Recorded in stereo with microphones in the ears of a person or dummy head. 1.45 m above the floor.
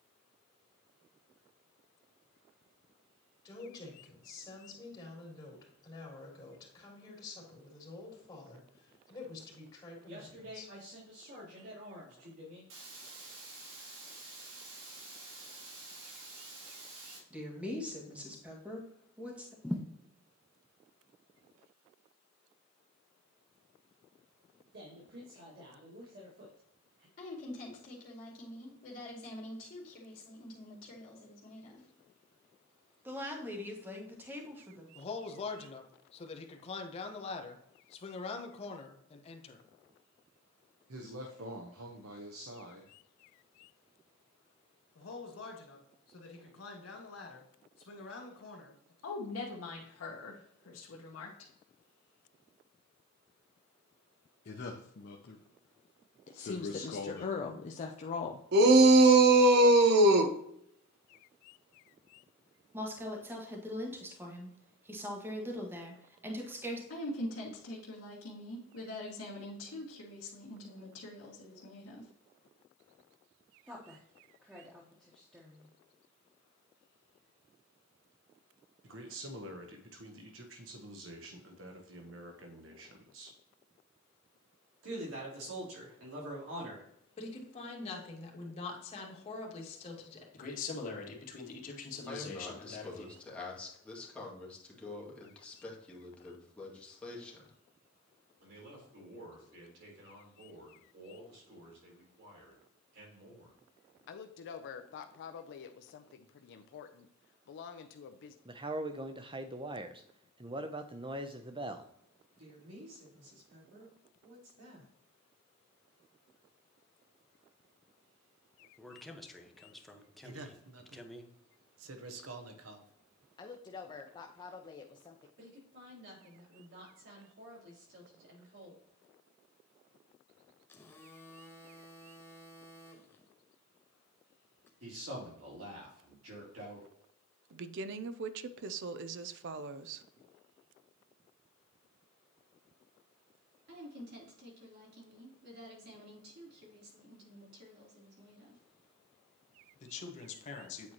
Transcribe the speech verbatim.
Joe Jenkins sends me down a note an hour ago to come here to supper with his old father, and it was to be tripe and Yesterday onions. I sent a sergeant at arms to me. Dear me, said Missus Pepper, what's that? Then the prince got down and looked at her foot. I am content to take your liking me, without examining too curiously into the materials it is made of. The landlady is laying the table for them. The hall was large enough so that he could climb down the ladder, swing around the corner, and enter. His left arm hung by his side. The hall was large enough so that he could climb down the ladder, swing around the corner. Oh, never mind her, Hurstwood remarked. Enough, Mother. It seems that Mister Earl is after all. Ooh! Moscow itself had little interest for him. He saw very little there, and took scarce... I am content to take your liking me, without examining too curiously into the materials it is made of. Papa, cried Alpatich sternly. The great similarity between the Egyptian civilization and that of the American nations. Clearly that of the soldier and lover of honor. But he could find nothing that would not sound horribly stilted. The great similarity between the Egyptian civilization and that of the... I am not disposed to ask this Congress to go into speculative legislation. When they left the wharf, they had taken on board all the stores they required, and more. I looked it over, thought probably it was something pretty important, belonging to a business... But how are we going to hide the wires? And what about the noise of the bell? Dear me, said Missus Pepper, what's that? The word chemistry comes from chemi, not chemi, said Raskolnikov. I looked it over, thought probably it was something... But he could find nothing that would not sound horribly stilted and cold. He summoned a laugh and jerked out. The beginning of which epistle is as follows. I am content to take your liking me, without examining too curiously into the materials it is made of. The children's parents either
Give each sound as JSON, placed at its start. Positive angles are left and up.
{"t": 3.5, "sound": "a woman speaking", "side_deg": 20, "distance_m": 3.5}
{"t": 10.0, "sound": "a man speaking", "side_deg": -70, "distance_m": 3.5}
{"t": 12.7, "sound": "a hiss", "side_deg": -80, "distance_m": 2.0}
{"t": 17.3, "sound": "a woman speaking", "side_deg": -5, "distance_m": 2.5}
{"t": 19.6, "sound": "a thud", "side_deg": 0, "distance_m": 0.7}
{"t": 24.7, "sound": "a man speaking", "side_deg": -55, "distance_m": 2.0}
{"t": 27.2, "sound": "a woman speaking", "side_deg": 50, "distance_m": 2.0}
{"t": 33.0, "sound": "a woman speaking", "side_deg": -10, "distance_m": 1.9}
{"t": 35.0, "sound": "a man speaking", "side_deg": 35, "distance_m": 1.2}
{"t": 40.9, "sound": "a man speaking", "side_deg": -75, "distance_m": 1.0}
{"t": 45.0, "sound": "a man speaking", "side_deg": 70, "distance_m": 2.5}
{"t": 49.0, "sound": "a woman speaking", "side_deg": 80, "distance_m": 1.2}
{"t": 54.5, "sound": "a man speaking", "side_deg": 50, "distance_m": 0.8}
{"t": 56.3, "sound": "a woman speaking", "side_deg": 40, "distance_m": 0.7}
{"t": 58.5, "sound": "a shout", "side_deg": -65, "distance_m": 1.1}
{"t": 62.7, "sound": "a woman speaking", "side_deg": -15, "distance_m": 1.7}
{"t": 66.9, "sound": "a woman speaking", "side_deg": 80, "distance_m": 1.8}
{"t": 73.7, "sound": "a woman speaking", "side_deg": -10, "distance_m": 1.0}
{"t": 78.8, "sound": "a man speaking", "side_deg": -60, "distance_m": 1.1}
{"t": 84.8, "sound": "a man speaking", "side_deg": -85, "distance_m": 3.5}
{"t": 87.2, "sound": "a woman speaking", "side_deg": 40, "distance_m": 2.5}
{"t": 90.3, "sound": "a man speaking", "side_deg": 50, "distance_m": 2.0}
{"t": 92.0, "sound": "a man speaking", "side_deg": 5, "distance_m": 2.0}
{"t": 98.4, "sound": "a man speaking", "side_deg": -70, "distance_m": 4.0}
{"t": 104.1, "sound": "a woman speaking", "side_deg": 65, "distance_m": 0.7}
{"t": 108.5, "sound": "a man speaking", "side_deg": -25, "distance_m": 0.6}
{"t": 112.4, "sound": "a woman speaking", "side_deg": -80, "distance_m": 3.5}
{"t": 118.8, "sound": "a man speaking", "side_deg": 0, "distance_m": 1.1}
{"t": 120.2, "sound": "a man speaking", "side_deg": -85, "distance_m": 1.0}
{"t": 123.4, "sound": "a woman speaking", "side_deg": 20, "distance_m": 0.6}
{"t": 125.4, "sound": "a woman speaking", "side_deg": -75, "distance_m": 3.5}
{"t": 130.7, "sound": "a phone buzzing", "side_deg": 15, "distance_m": 1.0}
{"t": 134.8, "sound": "a man speaking", "side_deg": -80, "distance_m": 3.5}
{"t": 137.5, "sound": "a woman speaking", "side_deg": -70, "distance_m": 0.6}
{"t": 143.7, "sound": "a woman speaking", "side_deg": -65, "distance_m": 3.0}
{"t": 149.8, "sound": "a man speaking", "side_deg": 45, "distance_m": 1.4}